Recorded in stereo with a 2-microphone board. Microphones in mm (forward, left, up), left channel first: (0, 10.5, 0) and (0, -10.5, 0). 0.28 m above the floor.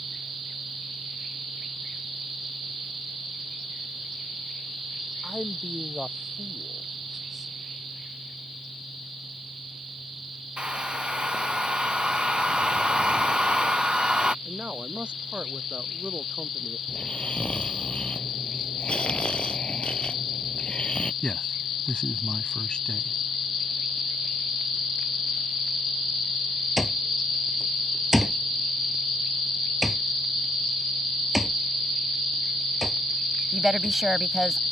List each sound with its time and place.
5.2 s a man speaking: 10° left (ahead or behind)
10.6 s a hair dryer: 50° right (ahead or behind)
14.4 s a man speaking: 65° right (ahead or behind)
16.9 s snoring: 65° left (ahead or behind)
21.2 s a man speaking: 55° left (ahead or behind)
26.8 s an alarm clock: 5° right (ahead or behind)
33.5 s a woman speaking: 20° right (ahead or behind)